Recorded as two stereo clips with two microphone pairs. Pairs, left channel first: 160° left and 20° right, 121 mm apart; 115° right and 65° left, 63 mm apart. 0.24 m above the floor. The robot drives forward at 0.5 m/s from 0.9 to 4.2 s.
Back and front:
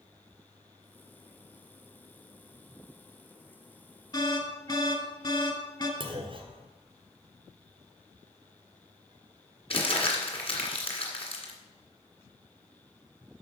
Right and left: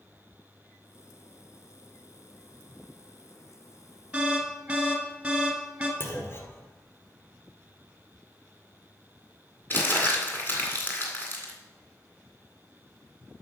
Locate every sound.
4.1 s an alarm: 130° left, 1.6 m; by 5.9 s 135° left, 1.6 m
6.0 s a clunk: 65° right, 1.2 m
9.7 s crumpling: 170° right, 2.0 m